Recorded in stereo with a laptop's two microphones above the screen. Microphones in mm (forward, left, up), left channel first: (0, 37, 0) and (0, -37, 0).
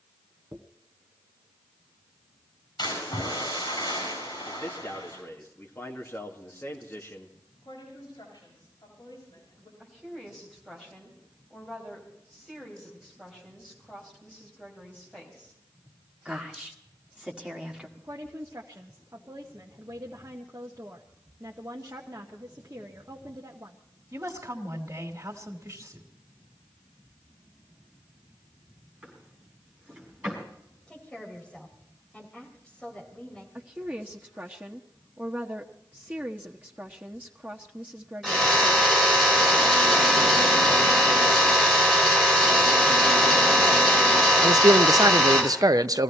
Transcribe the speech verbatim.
If this doubt is raised, we find ourselves in the same position. According to instructions, a policeman with A curious expression, or rather, series of expressions, crossed Missus Gregory's face. Gosh, said Terry after. According to instructions, a policeman had waited behind the closed door, and at the one sharp knock of his superior, opened it at once. You must come one day and have some fish soup. Take care of yourself, and act so that we may... A curious expression, or rather, series of expressions, crossed Missus Gregory's face. I was feeling decidedly discouraged over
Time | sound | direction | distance
0.5 | a dropped coin | 40° right (ahead or behind) | 1.1 m
2.8 | a splash | 75° left (ahead or behind) | 6 m
4.5 | a man speaking | 30° left (ahead or behind) | 1.9 m
7.5 | a woman speaking | 65° left (ahead or behind) | 6 m
9.8 | a woman speaking | 5° right (ahead or behind) | 4.5 m
16.2 | a woman speaking | 15° right (ahead or behind) | 2 m
18.0 | a woman speaking | 45° right (ahead or behind) | 1.1 m
24.1 | a woman speaking | 35° right (ahead or behind) | 1.7 m
29.0 | a drawer | 15° right (ahead or behind) | 5 m
30.9 | a woman speaking | 10° left (ahead or behind) | 4 m
33.5 | a woman speaking | 25° right (ahead or behind) | 0.9 m
38.2 | a drill | centre (ahead or behind) | 4 m
44.4 | a man speaking | 55° right (ahead or behind) | 0.5 m